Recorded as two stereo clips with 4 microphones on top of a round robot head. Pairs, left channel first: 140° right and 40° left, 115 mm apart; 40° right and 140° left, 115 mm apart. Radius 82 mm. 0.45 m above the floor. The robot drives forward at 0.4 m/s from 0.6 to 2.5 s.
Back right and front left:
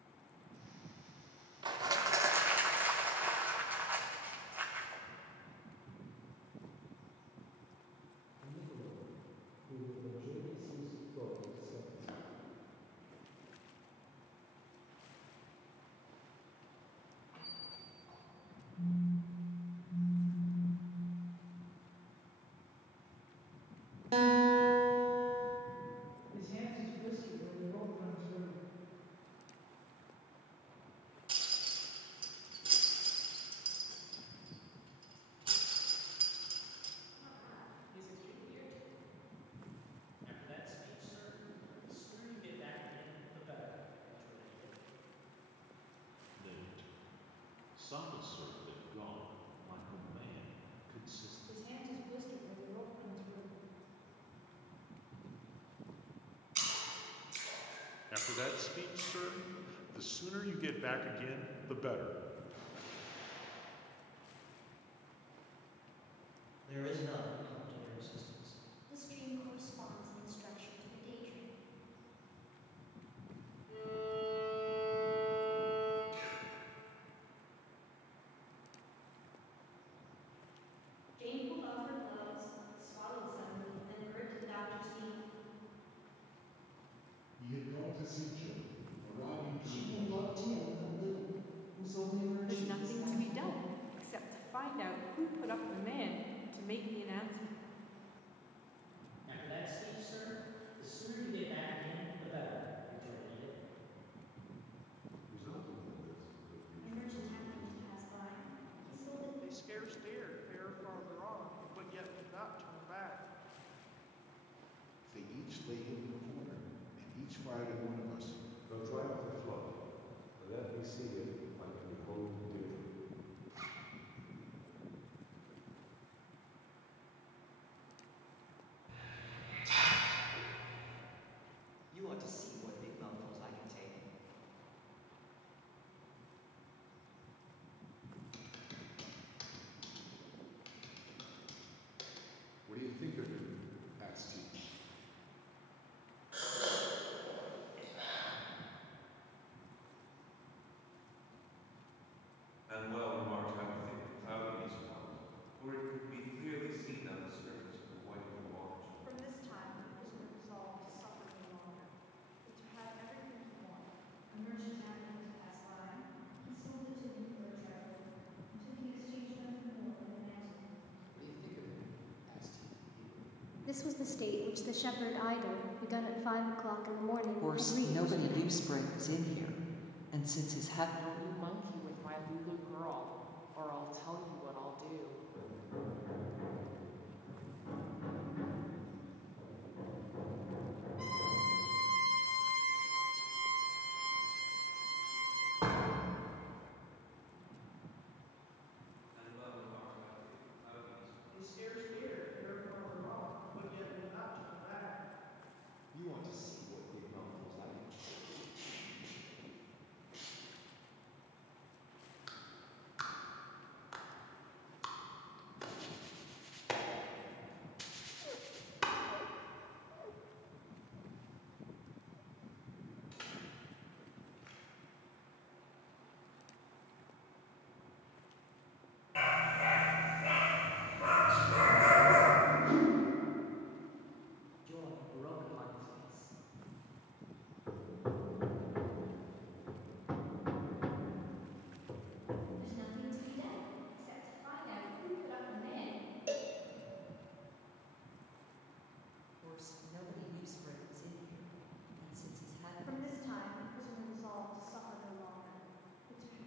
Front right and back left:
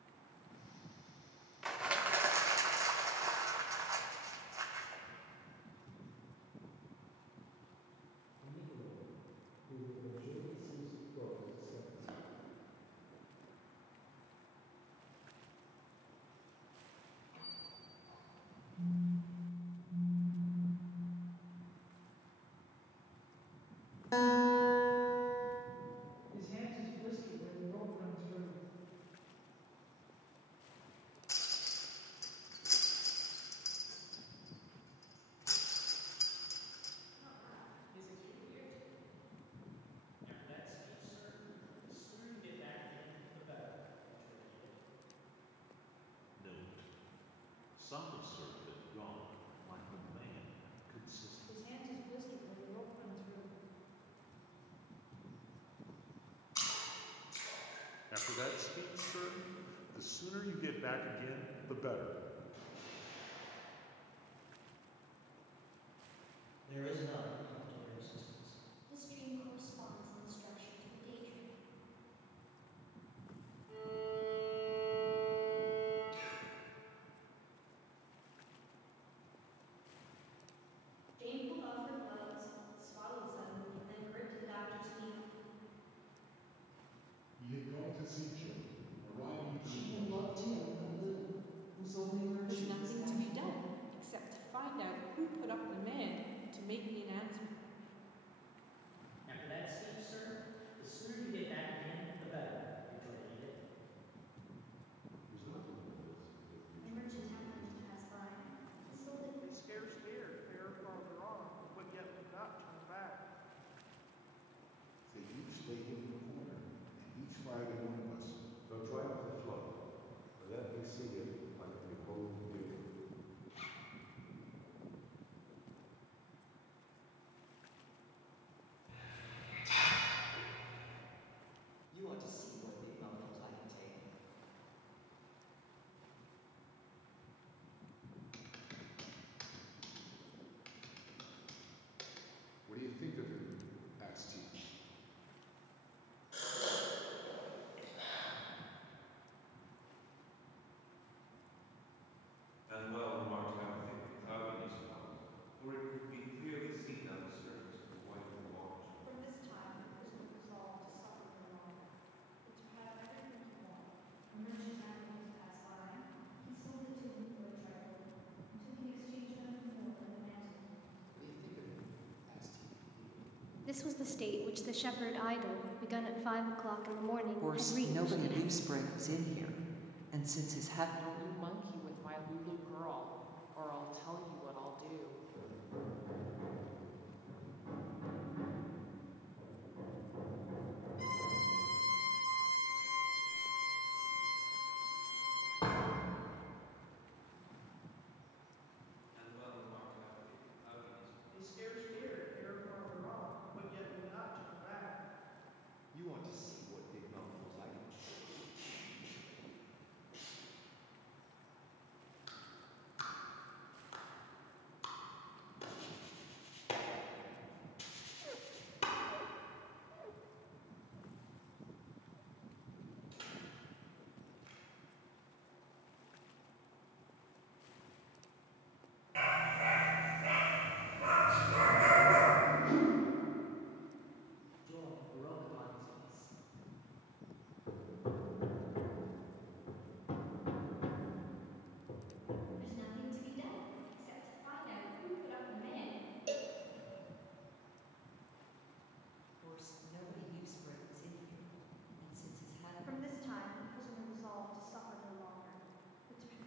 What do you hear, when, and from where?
1.6 s crushing: 55° left, 0.7 m; by 5.0 s 100° left, 0.7 m
8.4 s a man speaking: 40° right, 1.4 m
11.9 s a thud: 155° right, 1.0 m
17.3 s a squeak: 65° right, 1.8 m
18.8 s a phone buzzing: 170° right, 0.9 m
24.1 s a guitar: 20° left, 0.8 m
26.3 s a woman speaking: 130° right, 2.5 m
31.3 s a rattle: 20° left, 0.6 m
37.2 s a woman speaking: 150° right, 2.5 m
40.2 s a man speaking: 55° right, 3 m
46.4 s a man speaking: 25° left, 0.9 m
51.5 s a woman speaking: 5° left, 1.6 m
56.5 s a splash: 20° left, 3 m
58.1 s a man speaking: 65° right, 0.7 m
62.5 s an explosion: 65° right, 2.5 m
66.7 s a man speaking: 55° right, 2.5 m
68.9 s a woman speaking: 125° left, 1.9 m
73.7 s a violin: 145° right, 2 m
76.1 s a cough: 15° right, 1.3 m
81.2 s a woman speaking: 150° right, 2.5 m
87.4 s a man speaking: 140° right, 3 m
89.6 s a woman speaking: 90° right, 2.0 m
92.5 s a woman speaking: 150° left, 1.0 m
99.3 s a man speaking: 25° left, 1.7 m
105.3 s a man speaking: 145° left, 2.5 m
106.8 s a woman speaking: 155° right, 2.5 m
109.4 s a woman speaking: 50° right, 0.9 m
115.0 s a man speaking: 55° right, 1.4 m
118.7 s a man speaking: 100° right, 1.8 m
123.5 s a zipper: 20° right, 0.5 m
128.9 s a hiss: 5° right, 0.7 m
131.9 s a man speaking: 60° right, 1.6 m
138.3 s typing on a keyboard: 115° right, 1.0 m
142.7 s a man speaking: straight ahead, 1.0 m
144.5 s a clunk: 140° right, 1.8 m
146.3 s a gasp: 40° right, 2 m
152.7 s a man speaking: 50° right, 3 m
159.1 s a woman speaking: 135° left, 1.9 m
164.3 s a woman speaking: 5° left, 3 m
171.1 s a man speaking: 175° right, 1.7 m
173.7 s a woman speaking: 130° right, 0.8 m
177.4 s a woman speaking: 175° right, 0.9 m
181.0 s a woman speaking: 85° left, 0.8 m
185.3 s hammering: 165° right, 3 m
191.0 s a violin: 40° right, 1.4 m
195.6 s a door slam: 10° right, 1.2 m
199.1 s a man speaking: 15° right, 3 m
201.3 s a woman speaking: 125° right, 2.5 m
205.9 s a man speaking: 145° right, 1.0 m
207.9 s tape being pulled: 50° right, 3 m
212.3 s a clap: 55° right, 1.2 m
218.1 s a squeak: 145° right, 0.6 m
223.1 s crushing: 140° left, 1.9 m
229.2 s a dog barking: straight behind, 2.5 m
232.4 s a whoosh: 5° left, 2 m
234.7 s a man speaking: 65° right, 1.4 m
237.7 s hammering: 55° right, 0.7 m
242.6 s a woman speaking: 20° right, 2.5 m
246.3 s a cowbell: 110° left, 0.9 m
249.4 s a woman speaking: 20° right, 1.6 m
252.9 s a woman speaking: 120° right, 1.1 m